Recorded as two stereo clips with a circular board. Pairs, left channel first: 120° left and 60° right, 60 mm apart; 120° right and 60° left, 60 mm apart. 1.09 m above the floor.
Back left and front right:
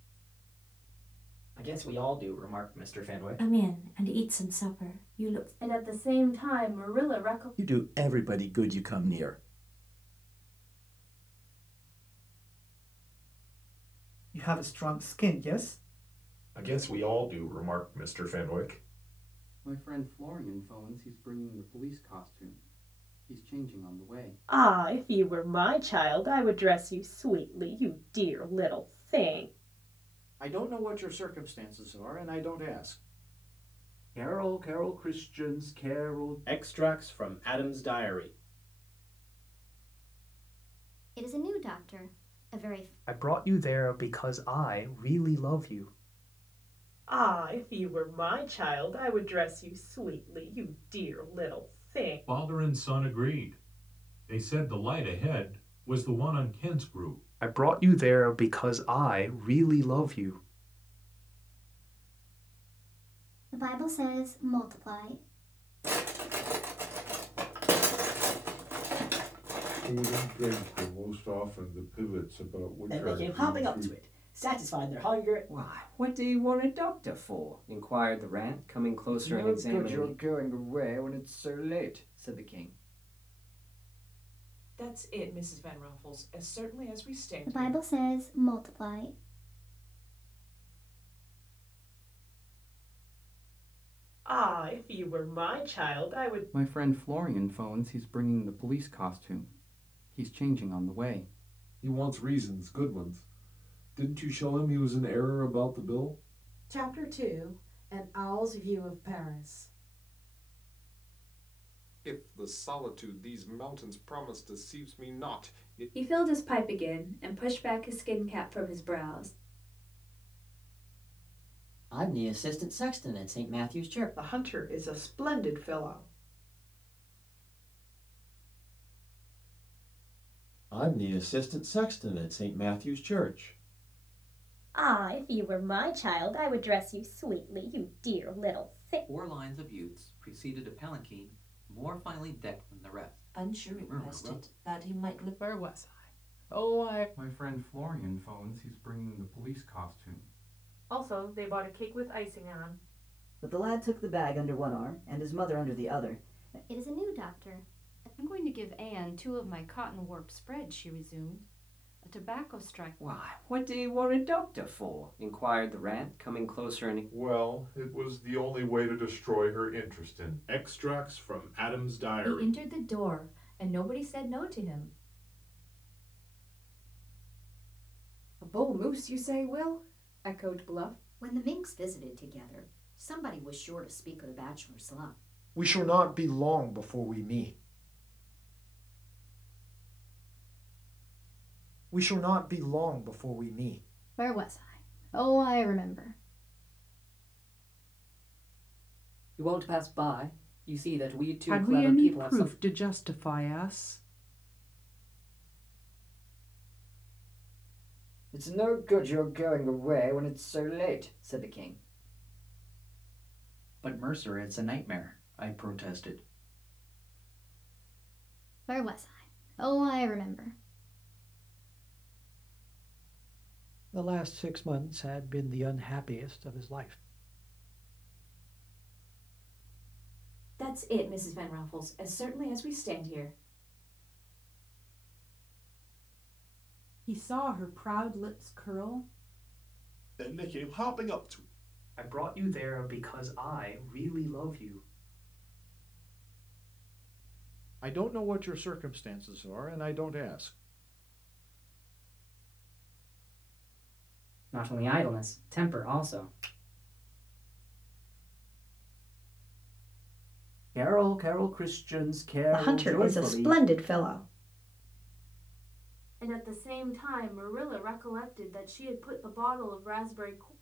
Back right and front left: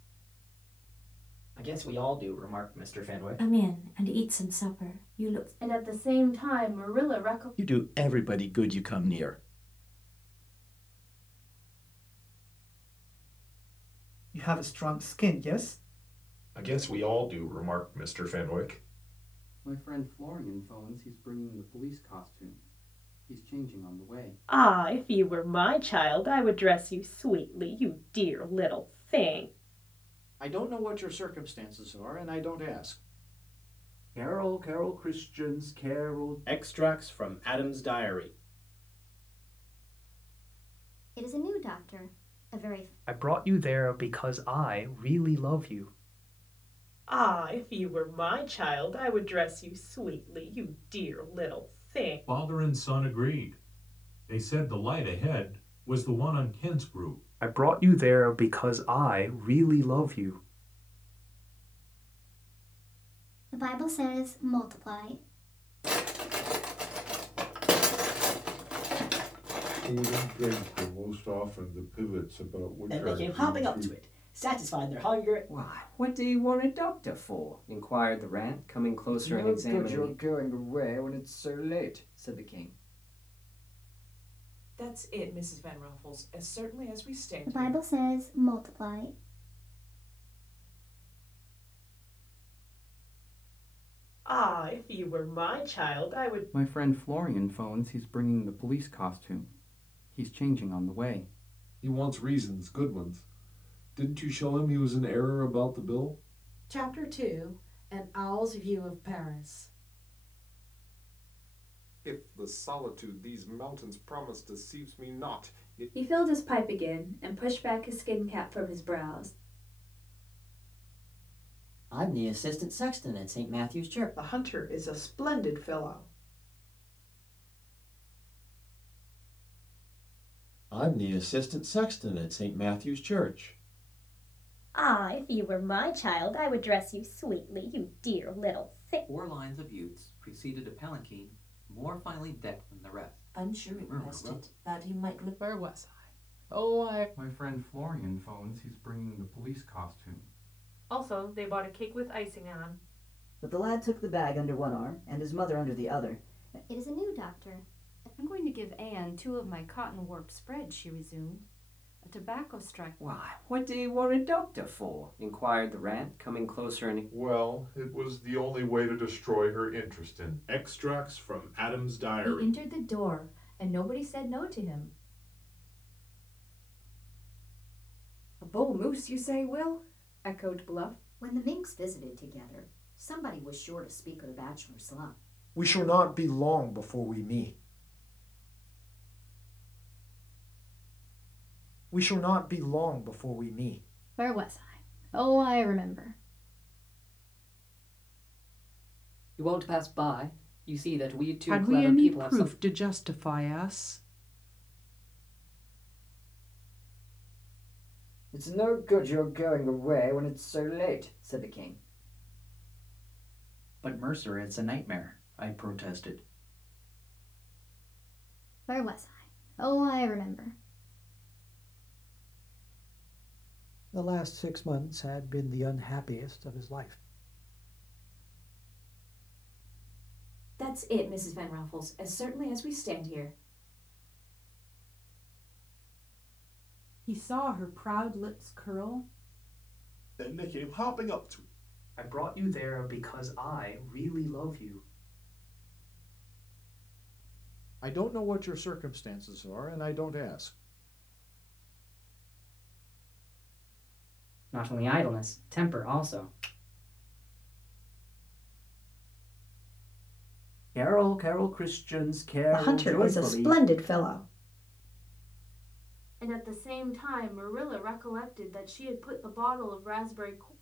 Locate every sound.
1.6 s a man speaking: 10° right, 3.5 m; by 3.5 s 20° left, 2 m
3.4 s a woman speaking: straight behind, 1.6 m
5.6 s a woman speaking: 10° right, 2.5 m
7.6 s a man speaking: 50° right, 0.6 m
14.3 s a man speaking: 175° left, 1.3 m
16.6 s a man speaking: 15° right, 2.5 m
19.6 s a man speaking: 115° right, 2.5 m
24.5 s a woman speaking: 50° right, 1.2 m
30.4 s a man speaking: 15° right, 2.5 m
34.1 s a man speaking: 20° left, 3 m
36.5 s a man speaking: straight behind, 1.3 m
41.2 s a woman speaking: 155° right, 1.2 m
43.1 s a man speaking: 125° left, 0.7 m
47.1 s a woman speaking: 30° right, 2 m
52.3 s a man speaking: 125° right, 3 m
57.4 s a man speaking: 20° left, 0.5 m
63.5 s a woman speaking: 30° right, 1.9 m
65.8 s a drawer: 10° right, 1.1 m
69.9 s a man speaking: 5° right, 3 m
72.9 s a man speaking: 15° right, 2.5 m
75.5 s a man speaking: 90° right, 1.4 m
79.1 s a man speaking: 125° right, 1.4 m
84.8 s a woman speaking: 10° left, 3.5 m
87.5 s a woman speaking: 30° left, 0.6 m
94.2 s a woman speaking: 125° right, 2.5 m
96.5 s a man speaking: 90° right, 0.8 m
101.8 s a man speaking: 20° right, 3 m
106.7 s a woman speaking: 25° right, 2 m
112.0 s a man speaking: 25° left, 1.3 m
116.0 s a woman speaking: 30° left, 3 m
121.9 s a man speaking: 10° left, 2 m
124.2 s a woman speaking: 125° right, 2.5 m
130.7 s a man speaking: straight behind, 1.3 m
134.7 s a woman speaking: 90° right, 1.0 m
139.1 s a man speaking: 145° right, 2 m
143.3 s a woman speaking: 20° left, 3.5 m
145.4 s a woman speaking: 75° left, 0.7 m
147.2 s a man speaking: 5° right, 4 m
150.9 s a woman speaking: 25° right, 2 m
153.4 s a man speaking: 115° right, 1.1 m
156.7 s a woman speaking: 120° right, 1.4 m
158.2 s a woman speaking: 170° right, 1.1 m
163.0 s a man speaking: 5° left, 1.4 m
167.1 s a man speaking: 5° right, 3.5 m
170.5 s a man speaking: straight ahead, 3 m
172.2 s a woman speaking: 155° right, 2.5 m
178.4 s a woman speaking: 75° right, 1.4 m
181.2 s a woman speaking: 145° right, 2 m
185.6 s a man speaking: 125° right, 1.0 m
191.9 s a man speaking: 85° right, 1.0 m
194.2 s a woman speaking: 120° left, 0.5 m
199.4 s a man speaking: 15° right, 2 m
201.5 s a woman speaking: 135° left, 0.6 m
208.3 s a man speaking: 140° right, 2 m
213.8 s a man speaking: 5° left, 1.7 m
218.7 s a woman speaking: 155° right, 0.5 m
223.9 s a man speaking: 135° right, 0.6 m
230.6 s a woman speaking: 5° left, 3 m
237.1 s a woman speaking: straight ahead, 0.9 m
240.2 s a man speaking: 155° right, 1.3 m
242.0 s a man speaking: 120° right, 2 m
247.8 s a man speaking: 125° right, 0.7 m
254.5 s a man speaking: 10° right, 2 m
256.4 s a finger snap: 40° right, 1.5 m
260.8 s a man speaking: 80° right, 1.2 m
262.5 s a woman speaking: 135° right, 1.6 m
266.2 s a woman speaking: 5° right, 3 m